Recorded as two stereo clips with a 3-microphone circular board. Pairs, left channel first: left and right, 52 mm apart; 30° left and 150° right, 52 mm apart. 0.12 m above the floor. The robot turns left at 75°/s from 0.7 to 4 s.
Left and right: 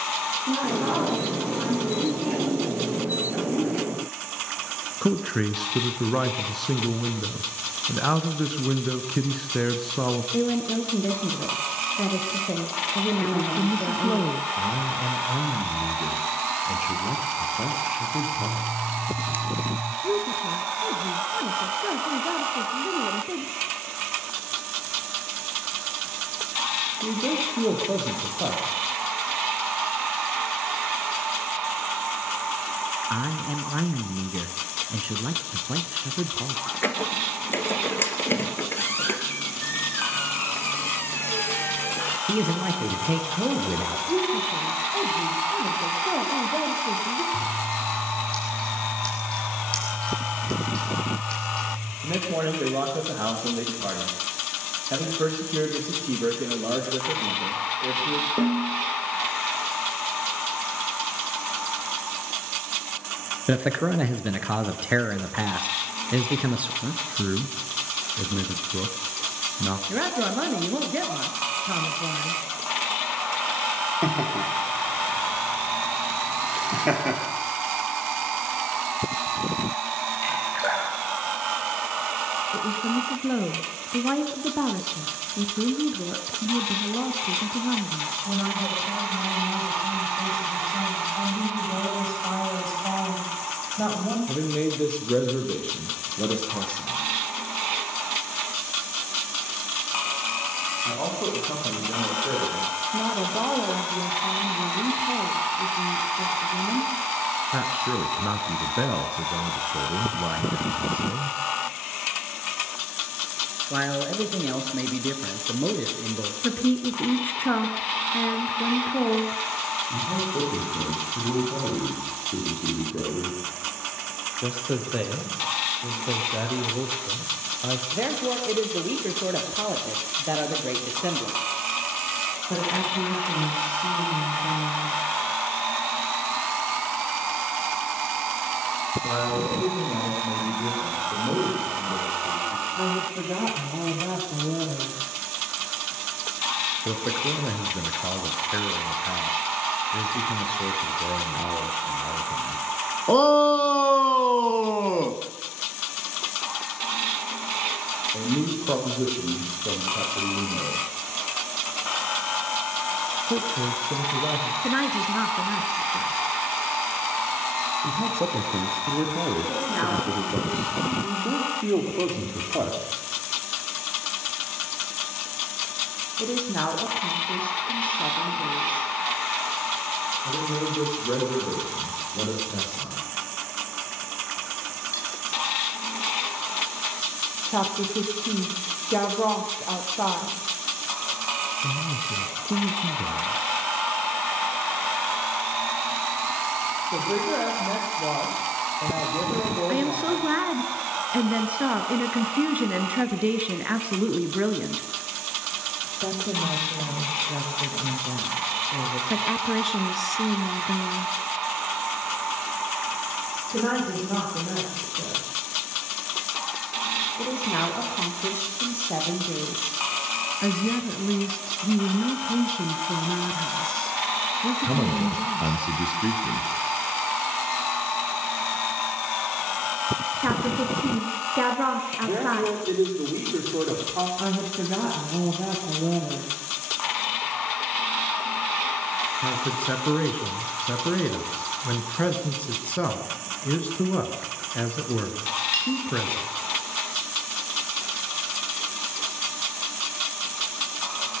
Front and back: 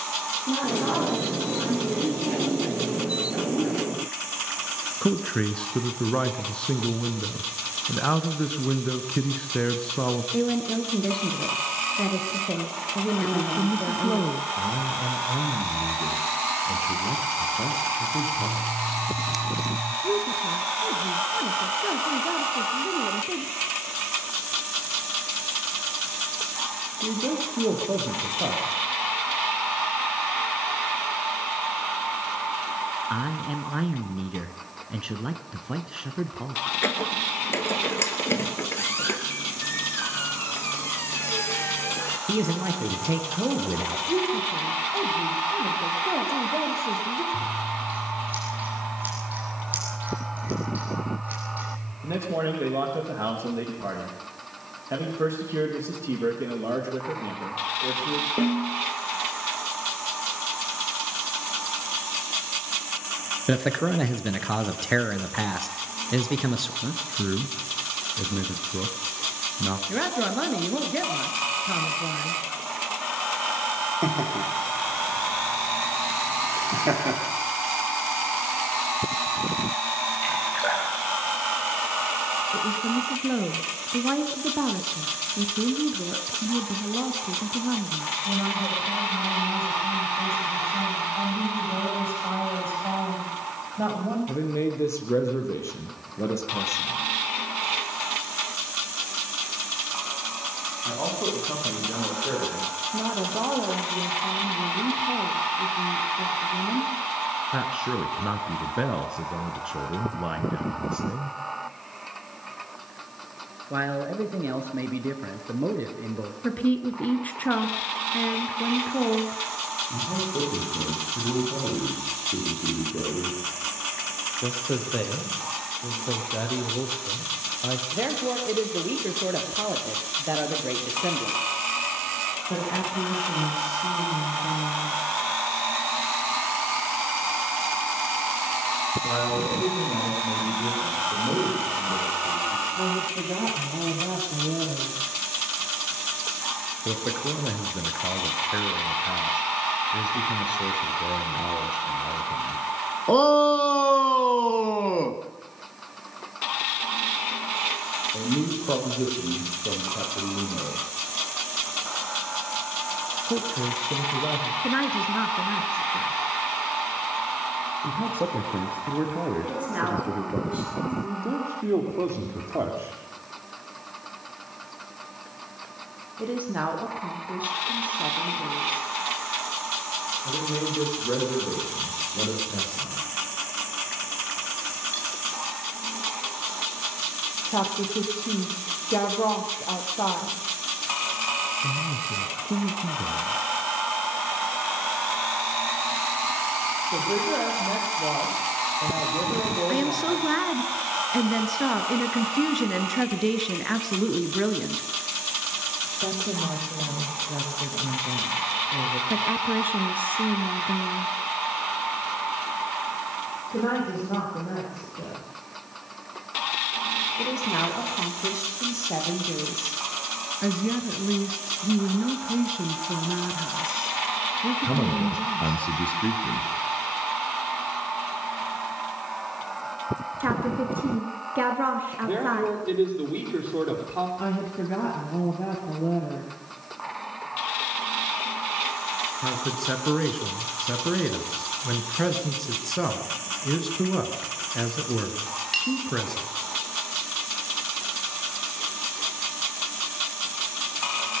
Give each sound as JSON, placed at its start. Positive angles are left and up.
{"t": 0.5, "sound": "a woman speaking", "azimuth_deg": -40, "distance_m": 8.5}
{"t": 5.0, "sound": "a man speaking", "azimuth_deg": 5, "distance_m": 1.2}
{"t": 10.3, "sound": "a woman speaking", "azimuth_deg": 105, "distance_m": 2.5}
{"t": 13.2, "sound": "a woman speaking", "azimuth_deg": 50, "distance_m": 1.2}
{"t": 14.6, "sound": "a man speaking", "azimuth_deg": -150, "distance_m": 3.0}
{"t": 18.4, "sound": "scissors", "azimuth_deg": -65, "distance_m": 0.9}
{"t": 20.0, "sound": "a woman speaking", "azimuth_deg": -100, "distance_m": 1.2}
{"t": 27.0, "sound": "a man speaking", "azimuth_deg": -170, "distance_m": 4.0}
{"t": 33.1, "sound": "a man speaking", "azimuth_deg": -90, "distance_m": 1.3}
{"t": 36.7, "sound": "a squeak", "azimuth_deg": 55, "distance_m": 1.8}
{"t": 42.3, "sound": "a man speaking", "azimuth_deg": -135, "distance_m": 3.0}
{"t": 44.1, "sound": "a woman speaking", "azimuth_deg": -160, "distance_m": 3.0}
{"t": 47.3, "sound": "scissors", "azimuth_deg": 160, "distance_m": 5.5}
{"t": 52.0, "sound": "a man speaking", "azimuth_deg": -120, "distance_m": 4.5}
{"t": 58.4, "sound": "a snare drum", "azimuth_deg": -110, "distance_m": 1.4}
{"t": 63.5, "sound": "a man speaking", "azimuth_deg": -55, "distance_m": 1.3}
{"t": 66.8, "sound": "a man speaking", "azimuth_deg": -145, "distance_m": 1.3}
{"t": 69.9, "sound": "a man speaking", "azimuth_deg": -60, "distance_m": 2.0}
{"t": 74.0, "sound": "laughter", "azimuth_deg": -160, "distance_m": 2.5}
{"t": 80.2, "sound": "dripping", "azimuth_deg": 70, "distance_m": 5.0}
{"t": 82.5, "sound": "a woman speaking", "azimuth_deg": 135, "distance_m": 1.3}
{"t": 88.2, "sound": "a woman speaking", "azimuth_deg": 170, "distance_m": 9.5}
{"t": 94.3, "sound": "a man speaking", "azimuth_deg": 25, "distance_m": 3.0}
{"t": 100.8, "sound": "a man speaking", "azimuth_deg": 95, "distance_m": 8.0}
{"t": 102.9, "sound": "a woman speaking", "azimuth_deg": -175, "distance_m": 4.0}
{"t": 107.5, "sound": "a man speaking", "azimuth_deg": -90, "distance_m": 1.4}
{"t": 113.7, "sound": "a man speaking", "azimuth_deg": -165, "distance_m": 2.0}
{"t": 116.4, "sound": "a woman speaking", "azimuth_deg": 70, "distance_m": 1.8}
{"t": 119.9, "sound": "a man speaking", "azimuth_deg": 70, "distance_m": 7.0}
{"t": 124.4, "sound": "a man speaking", "azimuth_deg": -30, "distance_m": 3.5}
{"t": 127.9, "sound": "a man speaking", "azimuth_deg": -115, "distance_m": 2.5}
{"t": 132.5, "sound": "a woman speaking", "azimuth_deg": 40, "distance_m": 6.0}
{"t": 139.0, "sound": "a man speaking", "azimuth_deg": 65, "distance_m": 8.0}
{"t": 142.7, "sound": "a woman speaking", "azimuth_deg": -170, "distance_m": 6.0}
{"t": 146.8, "sound": "a man speaking", "azimuth_deg": 145, "distance_m": 2.0}
{"t": 153.1, "sound": "a shout", "azimuth_deg": 60, "distance_m": 1.4}
{"t": 158.1, "sound": "a man speaking", "azimuth_deg": 0, "distance_m": 5.5}
{"t": 163.3, "sound": "a man speaking", "azimuth_deg": -70, "distance_m": 2.5}
{"t": 164.6, "sound": "a woman speaking", "azimuth_deg": 5, "distance_m": 1.5}
{"t": 167.8, "sound": "a man speaking", "azimuth_deg": -105, "distance_m": 2.5}
{"t": 169.4, "sound": "a woman speaking", "azimuth_deg": 145, "distance_m": 8.5}
{"t": 171.0, "sound": "a man speaking", "azimuth_deg": -115, "distance_m": 4.5}
{"t": 176.2, "sound": "a woman speaking", "azimuth_deg": 150, "distance_m": 4.5}
{"t": 180.2, "sound": "a man speaking", "azimuth_deg": 80, "distance_m": 9.5}
{"t": 184.9, "sound": "cutlery clinking", "azimuth_deg": 75, "distance_m": 3.0}
{"t": 187.5, "sound": "a woman speaking", "azimuth_deg": 25, "distance_m": 3.5}
{"t": 191.6, "sound": "a man speaking", "azimuth_deg": -140, "distance_m": 1.8}
{"t": 196.9, "sound": "a woman speaking", "azimuth_deg": 150, "distance_m": 4.0}
{"t": 199.7, "sound": "a woman speaking", "azimuth_deg": -55, "distance_m": 1.7}
{"t": 206.0, "sound": "a woman speaking", "azimuth_deg": -135, "distance_m": 4.5}
{"t": 209.1, "sound": "a woman speaking", "azimuth_deg": 180, "distance_m": 1.4}
{"t": 213.5, "sound": "a woman speaking", "azimuth_deg": 20, "distance_m": 7.0}
{"t": 217.2, "sound": "a woman speaking", "azimuth_deg": 50, "distance_m": 4.5}
{"t": 220.4, "sound": "a woman speaking", "azimuth_deg": 150, "distance_m": 1.5}
{"t": 224.6, "sound": "a man speaking", "azimuth_deg": -30, "distance_m": 2.5}
{"t": 230.2, "sound": "a woman speaking", "azimuth_deg": -120, "distance_m": 2.0}
{"t": 232.0, "sound": "a man speaking", "azimuth_deg": -95, "distance_m": 4.0}
{"t": 234.2, "sound": "a woman speaking", "azimuth_deg": -5, "distance_m": 3.0}
{"t": 239.2, "sound": "a man speaking", "azimuth_deg": 105, "distance_m": 1.9}
{"t": 245.5, "sound": "a bell", "azimuth_deg": 115, "distance_m": 5.5}